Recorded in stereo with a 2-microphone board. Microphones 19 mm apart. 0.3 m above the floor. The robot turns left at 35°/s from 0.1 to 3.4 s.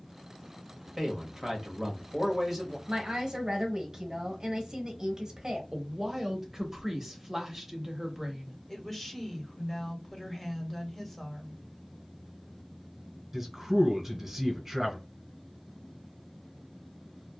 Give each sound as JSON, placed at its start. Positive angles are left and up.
{"t": 1.0, "sound": "a man speaking", "side_deg": -20, "distance_m": 0.9}
{"t": 2.9, "sound": "a woman speaking", "side_deg": -35, "distance_m": 1.1}
{"t": 5.7, "sound": "a woman speaking", "side_deg": -20, "distance_m": 0.9}
{"t": 8.7, "sound": "a woman speaking", "side_deg": 15, "distance_m": 1.0}
{"t": 13.3, "sound": "a man speaking", "side_deg": -15, "distance_m": 1.3}